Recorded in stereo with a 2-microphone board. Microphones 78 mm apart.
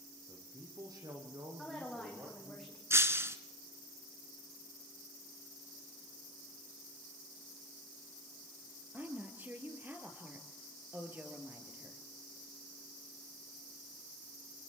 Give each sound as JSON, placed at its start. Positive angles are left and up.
{"t": 0.3, "sound": "a man speaking", "side_deg": -60, "distance_m": 7.5}
{"t": 1.6, "sound": "a woman speaking", "side_deg": 0, "distance_m": 9.0}
{"t": 2.9, "sound": "breaking glass", "side_deg": -35, "distance_m": 1.3}
{"t": 8.9, "sound": "a woman speaking", "side_deg": -25, "distance_m": 4.5}